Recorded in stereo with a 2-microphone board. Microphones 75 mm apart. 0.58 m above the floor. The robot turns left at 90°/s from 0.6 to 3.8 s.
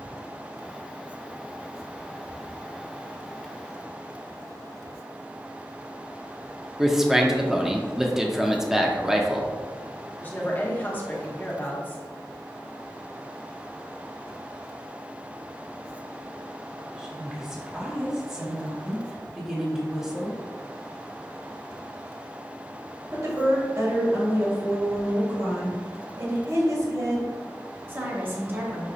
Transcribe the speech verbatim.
Ruth sprang to the pony, lifted from its back a rifle. There's never any housebreaking hereabouts. Shouldn't be surprised, said Malcolm, beginning to whistle. But the bird uttered only a forlorn little cry, and it hit his head. Cyrus and Deborah,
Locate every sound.
6.8 s a man speaking: 5° right (ahead or behind), 0.6 m
10.2 s a woman speaking: 25° left (ahead or behind), 1.0 m
17.0 s a woman speaking: 5° right (ahead or behind), 1.4 m
23.1 s a woman speaking: 45° right (ahead or behind), 1.6 m
27.9 s a woman speaking: 30° right (ahead or behind), 1.0 m